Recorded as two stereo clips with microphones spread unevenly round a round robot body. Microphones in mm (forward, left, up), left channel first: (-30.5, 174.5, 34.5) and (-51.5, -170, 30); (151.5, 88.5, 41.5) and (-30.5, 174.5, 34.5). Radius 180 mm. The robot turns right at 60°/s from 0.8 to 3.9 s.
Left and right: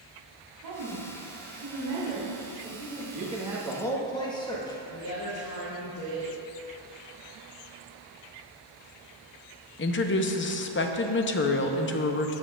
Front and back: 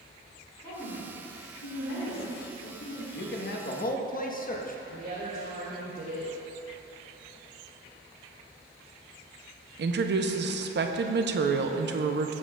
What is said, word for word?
You can have the whole place searched. The other gentleman did it. Introduce the suspected material into a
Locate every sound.
0.6 s a woman speaking: 100° right, 3 m; by 3.0 s 30° left, 3 m
3.1 s a man speaking: 35° right, 1.2 m; by 4.8 s 10° left, 1.2 m
4.9 s a woman speaking: 125° left, 3 m
9.8 s a woman speaking: 140° left, 0.7 m